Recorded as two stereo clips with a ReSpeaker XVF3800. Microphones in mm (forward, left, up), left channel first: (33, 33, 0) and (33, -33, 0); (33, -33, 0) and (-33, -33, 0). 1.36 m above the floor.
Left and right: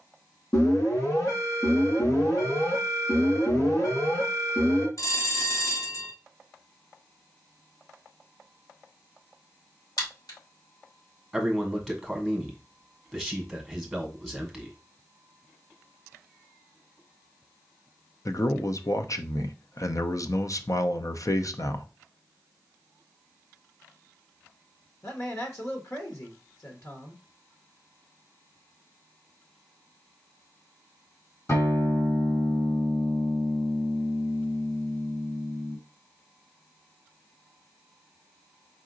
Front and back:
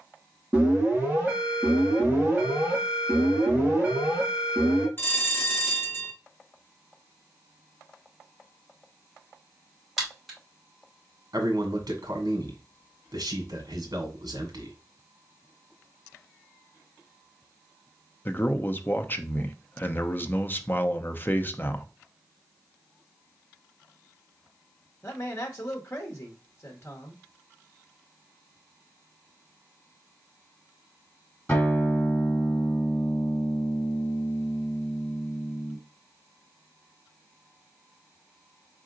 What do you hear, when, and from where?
0.5 s an alarm: 115° left, 2.5 m
5.0 s a bell: 55° left, 1.0 m
10.0 s a crack: 90° left, 3 m
11.3 s a man speaking: 175° left, 1.7 m
18.2 s a man speaking: 60° left, 0.6 m
25.0 s a man speaking: 50° left, 1.1 m
31.5 s a guitar: 60° left, 2 m